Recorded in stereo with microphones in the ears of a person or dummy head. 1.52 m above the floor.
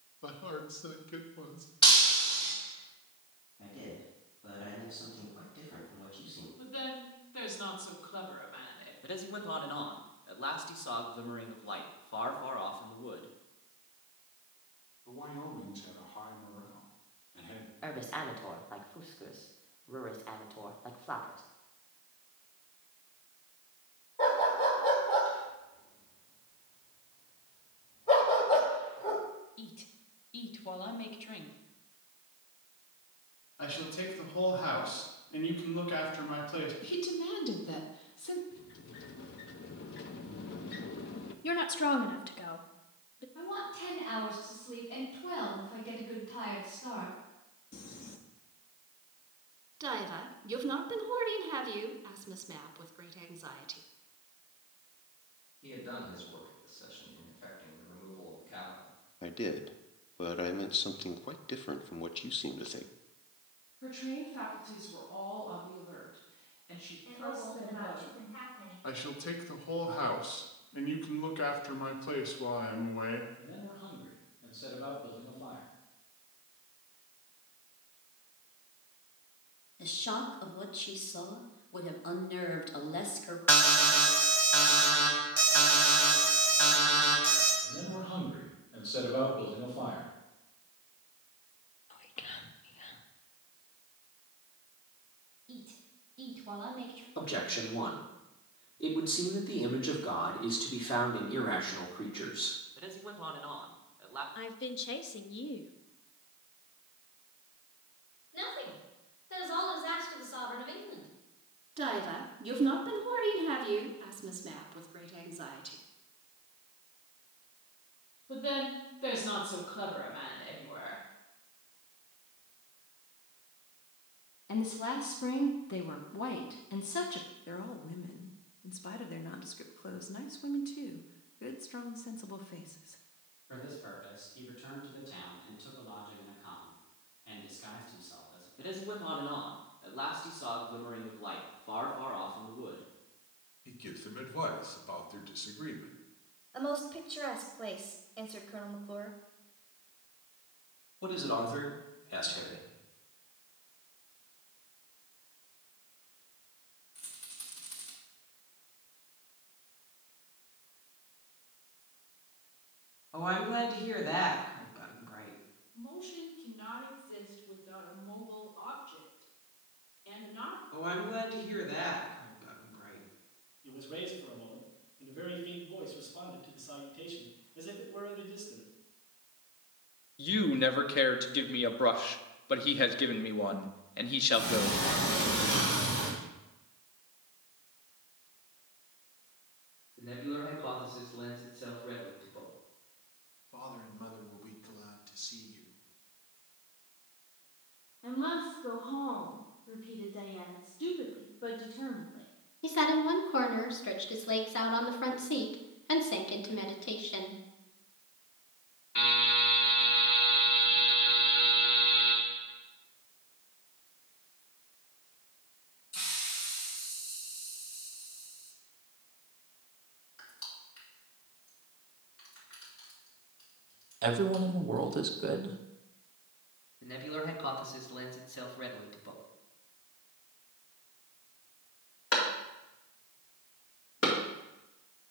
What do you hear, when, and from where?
0.2 s a man speaking: 85° left, 0.9 m; by 1.6 s 25° left (ahead or behind), 1.4 m
1.8 s breaking glass: 25° left (ahead or behind), 2 m
3.6 s a man speaking: 40° left (ahead or behind), 3 m
6.6 s a woman speaking: 85° left, 1.9 m
9.0 s a man speaking: 60° left (ahead or behind), 1.0 m
15.1 s a man speaking: 30° left (ahead or behind), 1.9 m
17.8 s a woman speaking: 5° left (ahead or behind), 1.0 m
24.2 s a dog barking: 40° left (ahead or behind), 1.6 m
29.6 s a woman speaking: 45° left (ahead or behind), 1.2 m
33.6 s a man speaking: 65° left (ahead or behind), 2.5 m
36.8 s a woman speaking: 80° left, 1.0 m
38.5 s a sliding door: 65° left (ahead or behind), 0.6 m
41.4 s a woman speaking: 60° left (ahead or behind), 0.9 m
43.4 s a woman speaking: 60° left (ahead or behind), 3.5 m
47.7 s crumpling: 50° left (ahead or behind), 0.7 m
49.8 s a woman speaking: 20° right (ahead or behind), 1.0 m
55.6 s a man speaking: 50° left (ahead or behind), 3.5 m
59.2 s a man speaking: 35° left (ahead or behind), 0.6 m
63.8 s a woman speaking: 85° left, 3 m
67.0 s a woman speaking: 80° left, 2.5 m
68.8 s a man speaking: 65° left (ahead or behind), 1.1 m
73.4 s a man speaking: 80° left, 2 m
79.8 s a woman speaking: 55° left (ahead or behind), 1.4 m
83.5 s an alarm: 10° left (ahead or behind), 2 m
87.6 s a man speaking: 85° left, 2 m
91.9 s whispering: 35° left (ahead or behind), 0.5 m
95.5 s a woman speaking: 20° right (ahead or behind), 1.7 m
97.2 s a man speaking: 65° left (ahead or behind), 3 m
102.8 s a man speaking: 10° right (ahead or behind), 1.1 m
104.3 s a woman speaking: 65° left (ahead or behind), 0.7 m
108.3 s a woman speaking: 75° left (ahead or behind), 4 m
111.8 s a woman speaking: 35° right (ahead or behind), 1.5 m
118.3 s a woman speaking: 45° left (ahead or behind), 1.5 m
124.5 s a woman speaking: 50° left (ahead or behind), 0.7 m
127.5 s a woman speaking: 45° left (ahead or behind), 0.8 m
133.5 s a man speaking: 65° left (ahead or behind), 3 m
138.6 s a man speaking: 75° left (ahead or behind), 1.7 m
143.7 s a man speaking: 65° left (ahead or behind), 1.4 m
146.5 s a woman speaking: 5° left (ahead or behind), 1.0 m
151.0 s a man speaking: 85° left, 2.5 m
156.9 s a rattle: 35° left (ahead or behind), 1.6 m
163.1 s a woman speaking: 15° left (ahead or behind), 1.9 m
165.7 s a woman speaking: 70° left (ahead or behind), 4.5 m
170.7 s a woman speaking: 70° left (ahead or behind), 4 m
173.6 s a man speaking: 50° left (ahead or behind), 4 m
180.2 s a man speaking: 55° left (ahead or behind), 0.7 m
184.3 s a sliding door: 75° left (ahead or behind), 2.5 m
190.0 s a man speaking: 45° left (ahead or behind), 2.5 m
193.5 s a man speaking: 80° left, 1.8 m
198.0 s a woman speaking: 45° left (ahead or behind), 1.0 m
202.6 s a woman speaking: 75° left (ahead or behind), 1.1 m
208.9 s a buzzer: 60° left (ahead or behind), 3.5 m
215.9 s a hiss: 50° left (ahead or behind), 1.9 m
220.2 s crushing: 75° left (ahead or behind), 2.5 m
224.0 s a woman speaking: 45° right (ahead or behind), 0.8 m
226.8 s a man speaking: 70° left (ahead or behind), 1.8 m
232.1 s a clap: 65° left (ahead or behind), 2 m